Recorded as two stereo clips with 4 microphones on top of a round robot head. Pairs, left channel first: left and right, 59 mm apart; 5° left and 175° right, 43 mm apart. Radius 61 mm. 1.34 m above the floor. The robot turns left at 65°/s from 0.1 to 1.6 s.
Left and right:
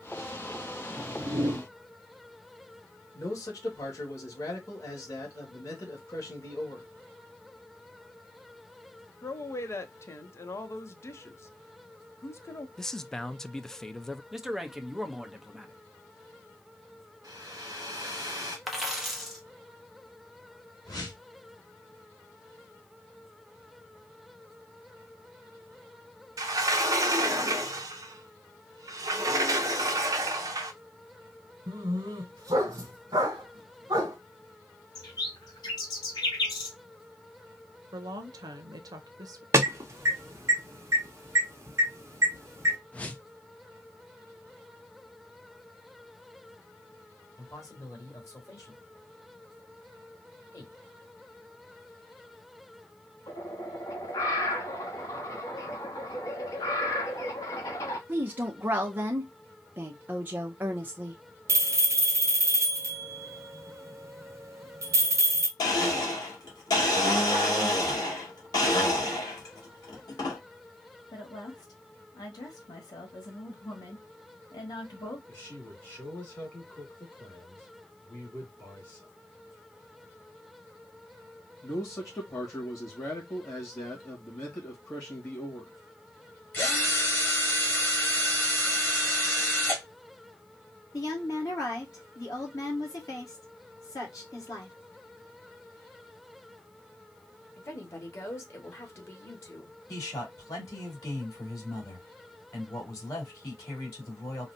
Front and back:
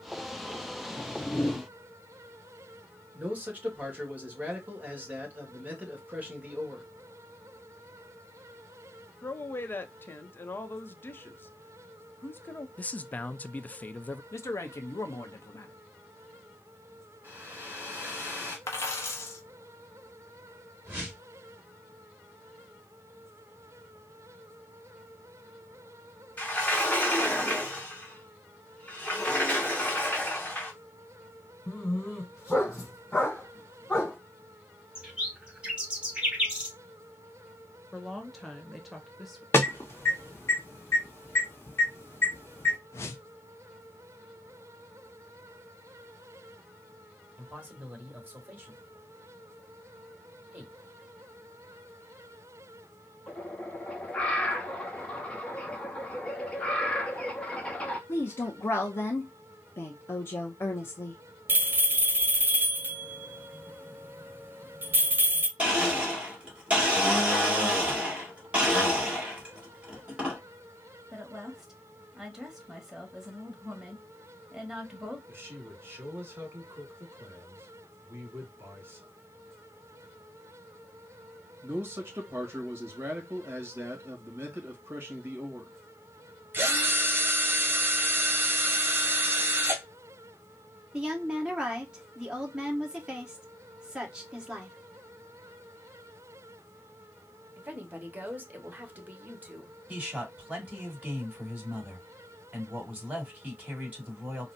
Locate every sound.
1.0 s a whoosh: 55° right, 0.6 m; by 1.7 s 95° right, 0.6 m
3.1 s a man speaking: 135° left, 1.5 m
9.2 s a woman speaking: 45° left, 0.7 m
12.8 s a man speaking: 15° left, 0.5 m
14.3 s a man speaking: 5° right, 0.8 m
17.2 s a hair dryer: 115° right, 1.3 m
18.7 s a dropped coin: straight ahead, 0.8 m
20.9 s a whoosh: 130° left, 2 m
26.4 s a sliding door: 65° right, 0.6 m
31.7 s a dog barking: 65° right, 1.7 m
35.0 s a bird: 125° left, 1.4 m
37.9 s a woman speaking: 85° right, 0.7 m
39.5 s an alarm: 45° right, 0.9 m
42.9 s a whoosh: 25° left, 0.6 m
47.4 s a man speaking: 130° left, 2.5 m
53.3 s a bird: 70° left, 0.9 m
58.1 s a woman speaking: 30° right, 0.6 m
61.5 s a bell: 130° right, 0.5 m
65.6 s a blender: 125° left, 1.9 m
71.1 s a woman speaking: 110° left, 1.9 m
75.3 s a man speaking: 145° left, 2 m
81.6 s a man speaking: 140° left, 1.7 m
86.5 s a drill: 145° left, 1.4 m
90.9 s a woman speaking: 115° left, 1.6 m
97.6 s a woman speaking: 135° left, 1.5 m
99.9 s a man speaking: 130° left, 2 m